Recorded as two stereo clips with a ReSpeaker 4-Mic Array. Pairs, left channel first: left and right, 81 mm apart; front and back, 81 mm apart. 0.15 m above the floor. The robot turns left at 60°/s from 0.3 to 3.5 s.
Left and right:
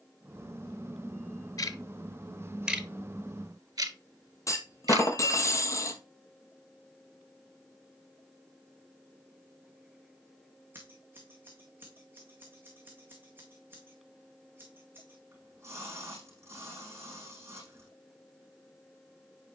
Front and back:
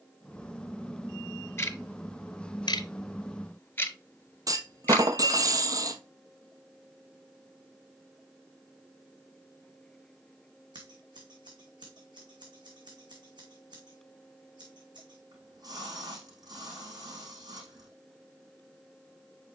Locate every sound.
1.6 s ticking: 55° left, 0.7 m; by 5.1 s 60° right, 0.7 m
4.5 s a clunk: 140° left, 0.7 m
10.7 s scissors: 155° right, 2.5 m
15.3 s a splash: 145° right, 5 m